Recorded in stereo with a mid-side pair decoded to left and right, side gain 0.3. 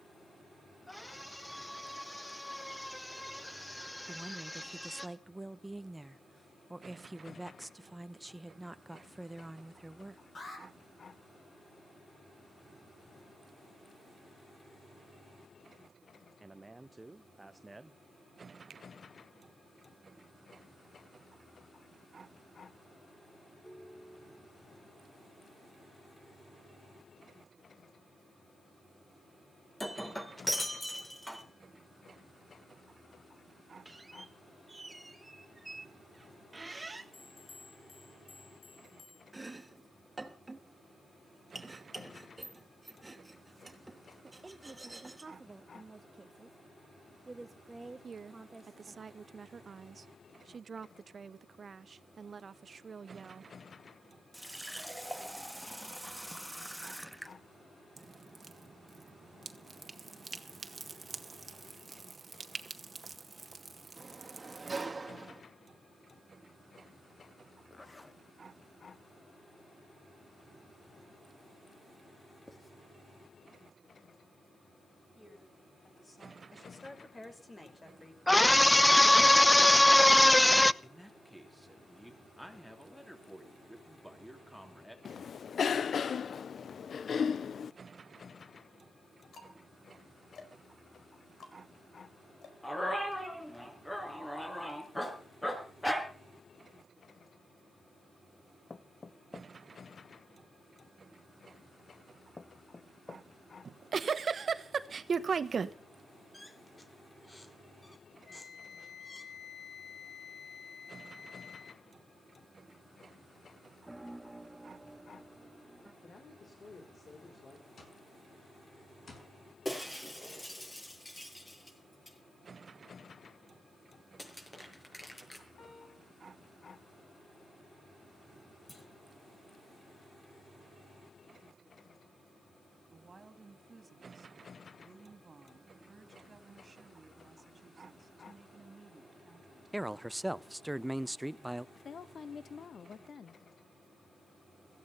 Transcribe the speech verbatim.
I wondered if he disliked Will being there, or if he were vexed to find that she had not got further on with her work. And a man, too? Asked Ned. In most cases, with his grave, here, at the sight which met her eyes, she dropped the tray with a crash and let off a shrill yell. Repairs tonight, Jeffrey. In that case, said Eve, I have a letter for you, written by your comrade. You're quite good. Errol herself stirred Main Street by... They'll find me tomorrow. What then?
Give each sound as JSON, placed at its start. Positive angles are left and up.
{"t": 0.9, "sound": "a scream", "azimuth_deg": 15, "distance_m": 8.0}
{"t": 4.1, "sound": "a woman speaking", "azimuth_deg": -20, "distance_m": 1.1}
{"t": 10.3, "sound": "an alarm", "azimuth_deg": 50, "distance_m": 10.0}
{"t": 16.4, "sound": "a man speaking", "azimuth_deg": -25, "distance_m": 0.8}
{"t": 18.7, "sound": "a finger snap", "azimuth_deg": -60, "distance_m": 0.8}
{"t": 23.6, "sound": "a ringtone", "azimuth_deg": -10, "distance_m": 3.0}
{"t": 29.8, "sound": "breaking glass", "azimuth_deg": 10, "distance_m": 2.5}
{"t": 33.9, "sound": "a squeak", "azimuth_deg": -25, "distance_m": 2.5}
{"t": 37.1, "sound": "a bell", "azimuth_deg": 55, "distance_m": 6.0}
{"t": 39.3, "sound": "chopping", "azimuth_deg": -20, "distance_m": 3.0}
{"t": 44.2, "sound": "a woman speaking", "azimuth_deg": -30, "distance_m": 1.0}
{"t": 48.0, "sound": "a woman speaking", "azimuth_deg": -55, "distance_m": 0.8}
{"t": 54.3, "sound": "a running tap", "azimuth_deg": -5, "distance_m": 1.5}
{"t": 58.0, "sound": "dripping", "azimuth_deg": -40, "distance_m": 1.7}
{"t": 64.0, "sound": "a sliding door", "azimuth_deg": -35, "distance_m": 2.5}
{"t": 67.7, "sound": "a zipper", "azimuth_deg": 25, "distance_m": 2.0}
{"t": 72.5, "sound": "writing", "azimuth_deg": 20, "distance_m": 3.5}
{"t": 75.2, "sound": "a woman speaking", "azimuth_deg": 35, "distance_m": 9.5}
{"t": 76.5, "sound": "a woman speaking", "azimuth_deg": 30, "distance_m": 5.5}
{"t": 78.3, "sound": "a scream", "azimuth_deg": 10, "distance_m": 0.9}
{"t": 80.8, "sound": "a man speaking", "azimuth_deg": 0, "distance_m": 3.5}
{"t": 85.0, "sound": "a cough", "azimuth_deg": 65, "distance_m": 0.6}
{"t": 89.3, "sound": "ticking", "azimuth_deg": 70, "distance_m": 4.5}
{"t": 92.6, "sound": "a dog barking", "azimuth_deg": 15, "distance_m": 5.5}
{"t": 98.7, "sound": "knocking", "azimuth_deg": 35, "distance_m": 1.2}
{"t": 103.7, "sound": "a giggle", "azimuth_deg": -60, "distance_m": 1.1}
{"t": 106.3, "sound": "a squeak", "azimuth_deg": 20, "distance_m": 2.5}
{"t": 108.3, "sound": "a flute", "azimuth_deg": 60, "distance_m": 1.8}
{"t": 113.9, "sound": "a piano", "azimuth_deg": -20, "distance_m": 0.8}
{"t": 116.0, "sound": "a man speaking", "azimuth_deg": 45, "distance_m": 3.5}
{"t": 117.8, "sound": "an alarm clock", "azimuth_deg": 60, "distance_m": 6.0}
{"t": 119.7, "sound": "breaking glass", "azimuth_deg": 25, "distance_m": 7.5}
{"t": 124.2, "sound": "crushing", "azimuth_deg": 20, "distance_m": 6.0}
{"t": 125.6, "sound": "a piano", "azimuth_deg": 70, "distance_m": 5.5}
{"t": 128.7, "sound": "a clunk", "azimuth_deg": 45, "distance_m": 7.5}
{"t": 132.9, "sound": "a woman speaking", "azimuth_deg": -45, "distance_m": 3.0}
{"t": 139.7, "sound": "a man speaking", "azimuth_deg": -10, "distance_m": 0.7}
{"t": 141.8, "sound": "a woman speaking", "azimuth_deg": 60, "distance_m": 1.1}